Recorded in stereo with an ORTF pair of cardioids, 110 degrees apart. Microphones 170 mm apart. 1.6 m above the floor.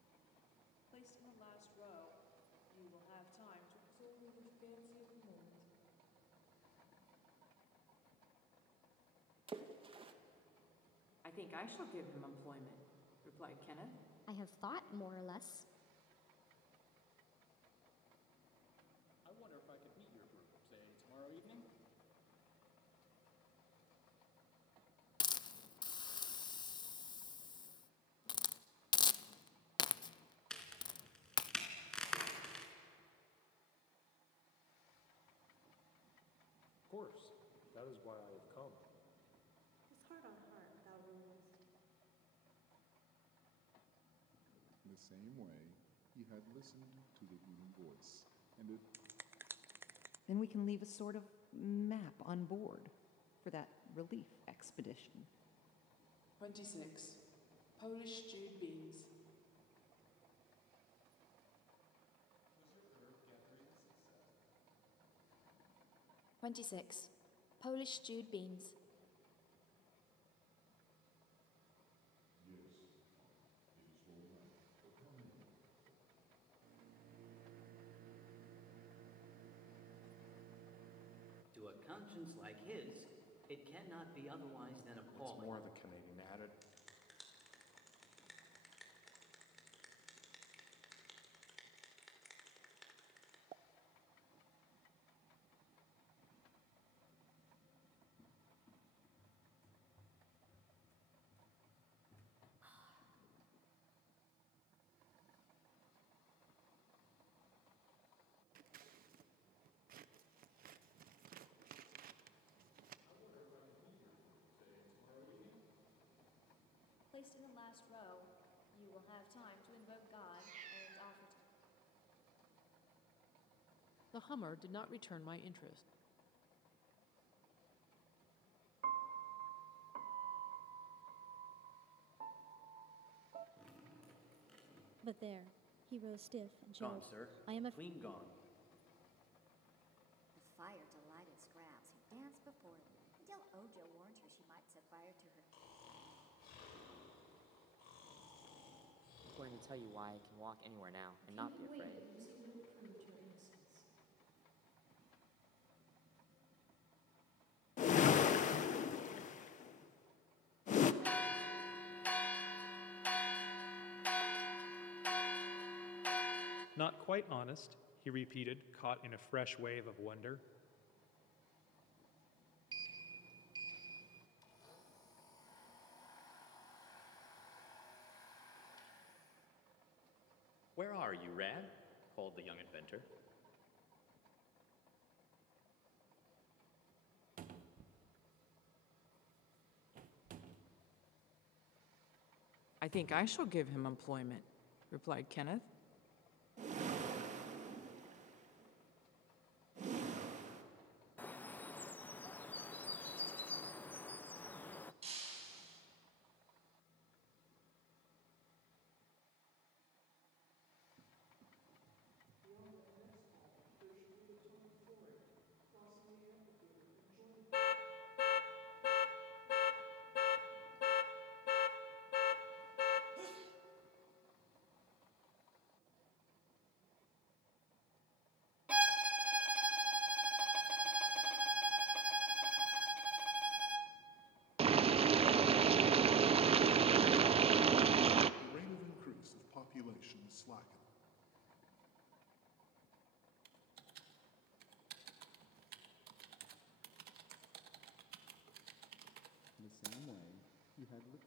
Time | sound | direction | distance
0.9 | a woman speaking | 40° left | 4 m
3.9 | a woman speaking | 50° left | 5.5 m
9.5 | a splash | 30° right | 2.5 m
11.2 | a woman speaking | 10° left | 4 m
14.3 | a woman speaking | 25° left | 1.1 m
19.2 | a man speaking | 35° left | 3 m
25.2 | a hiss | 25° left | 0.7 m
30.5 | a crack | 5° left | 4.5 m
36.9 | a man speaking | 30° left | 2 m
39.9 | a woman speaking | 65° right | 4.5 m
44.8 | a man speaking | 60° right | 1.5 m
48.9 | a finger snap | 10° right | 0.7 m
50.3 | a woman speaking | 45° left | 0.6 m
56.4 | a woman speaking | 25° left | 4 m
62.6 | a man speaking | 35° left | 8.5 m
66.4 | a woman speaking | 25° left | 1.2 m
72.4 | a man speaking | 40° right | 7.5 m
76.6 | a microwave | 60° right | 0.9 m
81.5 | a man speaking | 5° right | 5 m
85.1 | a man speaking | 30° left | 2.5 m
86.6 | a finger snap | straight ahead | 5 m
93.5 | a pop | 50° right | 0.9 m
98.2 | a cupboard door | 15° left | 4.5 m
102.6 | whispering | 10° right | 9 m
108.5 | scissors | 60° right | 1.3 m
113.1 | a man speaking | 65° left | 7.5 m
117.1 | a woman speaking | 30° left | 3.5 m
120.3 | a cat meowing | 50° right | 2.5 m
124.1 | a woman speaking | 30° left | 0.8 m
128.8 | a piano | 50° right | 1.2 m
133.6 | dripping | 5° left | 7.5 m
135.0 | a woman speaking | 35° right | 0.5 m
136.8 | a man speaking | 10° left | 2.5 m
140.3 | a woman speaking | 15° right | 2.5 m
145.5 | snoring | 60° left | 7.5 m
149.2 | a man speaking | 25° right | 1.3 m
151.2 | a woman speaking | 45° right | 10 m
157.8 | a whoosh | 45° left | 1.3 m
161.0 | a bell | 10° left | 1.6 m
166.8 | a man speaking | 50° left | 0.9 m
172.7 | a sliding door | 25° right | 1.1 m
174.4 | a blender | 25° left | 4.5 m
180.8 | a man speaking | 55° left | 1.6 m
187.4 | a cupboard door | 55° right | 1.4 m
192.8 | a woman speaking | 65° left | 0.6 m
196.6 | a whoosh | 45° right | 2 m
201.2 | a bird | 10° left | 0.8 m
205.0 | breaking glass | 35° right | 7 m
211.0 | a cupboard door | 60° right | 2.5 m
212.4 | a woman speaking | 55° right | 5.5 m
217.5 | an alarm | 65° left | 2.0 m
223.2 | a sneeze | 35° right | 2.5 m
228.7 | a violin | 5° right | 1.2 m
234.6 | boiling | 35° right | 0.9 m
238.4 | a man speaking | 60° left | 2.5 m
243.4 | typing on a keyboard | 65° right | 2.0 m
249.6 | a man speaking | 30° left | 1.3 m